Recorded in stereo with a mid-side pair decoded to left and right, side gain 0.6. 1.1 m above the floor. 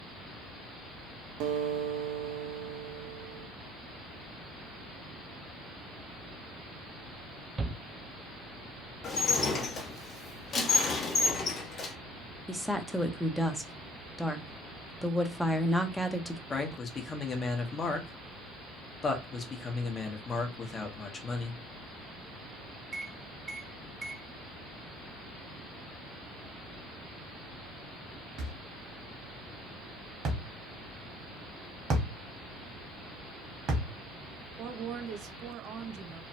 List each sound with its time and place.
1.4 s a guitar: 65° right, 0.6 m
7.6 s a shout: 25° right, 0.6 m
9.0 s dishes clattering: 40° left, 0.9 m
12.5 s a woman speaking: straight ahead, 0.7 m
16.5 s a man speaking: 30° left, 0.9 m
22.9 s a microwave: 25° right, 0.7 m
28.4 s a thud: 50° right, 1.3 m
34.6 s a woman speaking: 55° right, 0.6 m